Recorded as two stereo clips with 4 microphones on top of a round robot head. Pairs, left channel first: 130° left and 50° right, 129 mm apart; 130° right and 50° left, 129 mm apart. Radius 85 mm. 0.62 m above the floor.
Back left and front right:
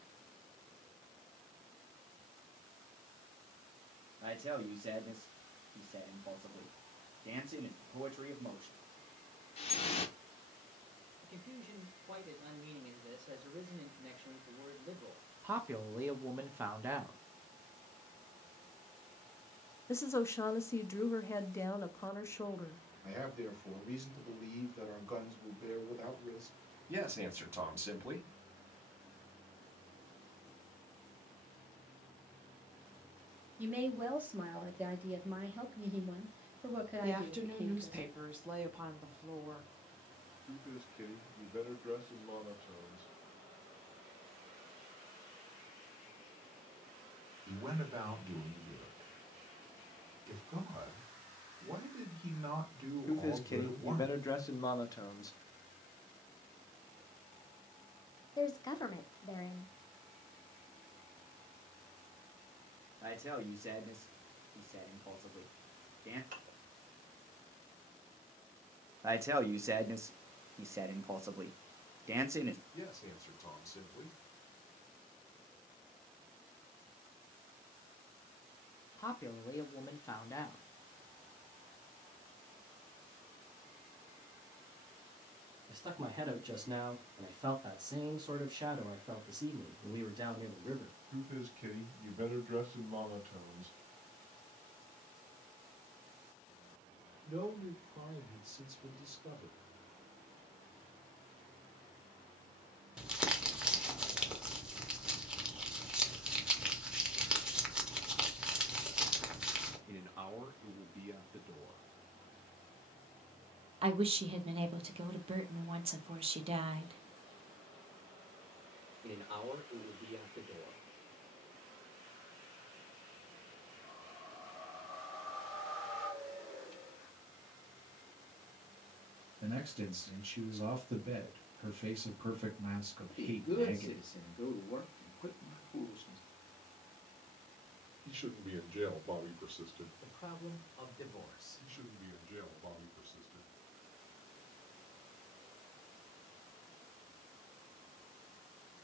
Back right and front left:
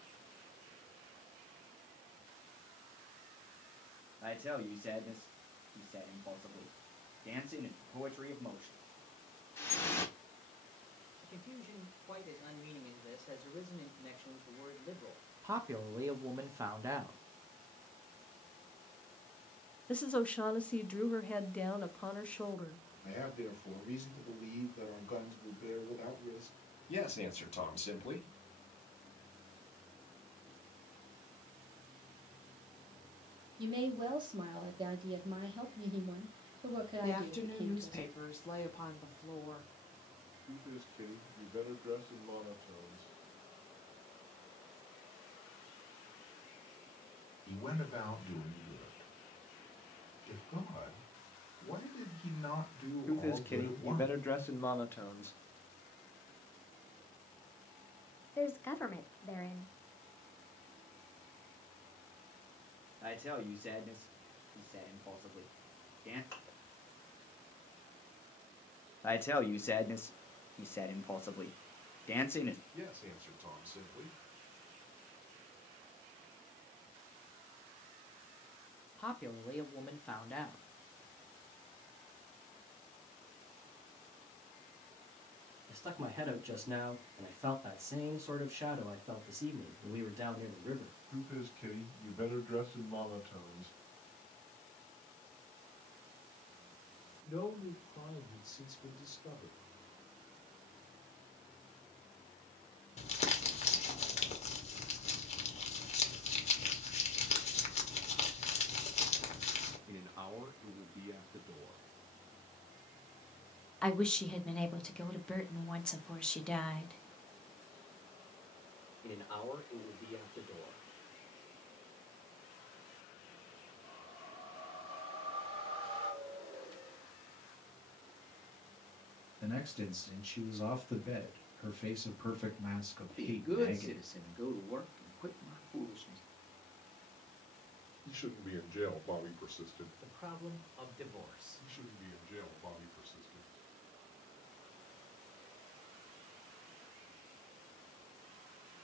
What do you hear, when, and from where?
4.2 s a man speaking: 25° right, 0.9 m
9.6 s dripping: 160° left, 0.6 m
11.2 s a man speaking: 65° right, 1.3 m
15.4 s a man speaking: 10° left, 0.6 m
19.9 s a woman speaking: 165° left, 0.5 m
23.0 s a man speaking: 115° right, 1.2 m
26.9 s a man speaking: 115° right, 1.5 m
33.6 s a woman speaking: 20° left, 1.0 m
37.0 s a woman speaking: 105° right, 0.7 m
40.5 s a man speaking: 25° left, 1.0 m
47.5 s a man speaking: 95° right, 1.5 m
53.1 s a man speaking: 170° left, 0.7 m
58.4 s a woman speaking: 165° left, 0.7 m
63.0 s a man speaking: 10° right, 1.2 m
66.3 s dishes clattering: 60° right, 1.6 m
69.0 s a man speaking: 85° right, 0.6 m
72.7 s a man speaking: 110° left, 1.2 m
79.0 s a man speaking: 160° left, 0.6 m
85.7 s a man speaking: 10° right, 1.5 m
91.1 s a man speaking: 35° right, 1.4 m
97.2 s a man speaking: 75° right, 2.0 m
103.0 s crumpling: 130° right, 0.8 m
109.9 s a man speaking: 10° left, 0.6 m
113.8 s a woman speaking: 50° right, 0.8 m
119.0 s a man speaking: 70° right, 1.7 m
123.8 s a whoosh: 45° left, 1.1 m
129.4 s a man speaking: 50° right, 1.1 m
133.1 s a man speaking: 135° left, 0.7 m
138.1 s a man speaking: 75° right, 1.6 m
140.0 s a man speaking: 120° left, 1.2 m
141.6 s a man speaking: 55° right, 2 m